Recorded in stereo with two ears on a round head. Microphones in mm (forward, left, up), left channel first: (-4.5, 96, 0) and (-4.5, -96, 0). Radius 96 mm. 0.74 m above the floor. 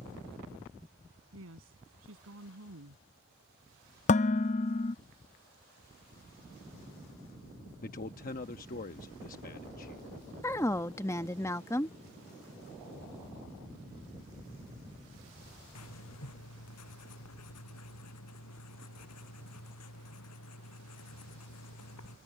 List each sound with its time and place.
1.3 s a woman speaking: 70° right (ahead or behind)
4.1 s dishes clattering: 35° left (ahead or behind)
7.8 s a man speaking: 40° left (ahead or behind)
10.4 s a woman speaking: 15° left (ahead or behind)
15.8 s writing: 80° left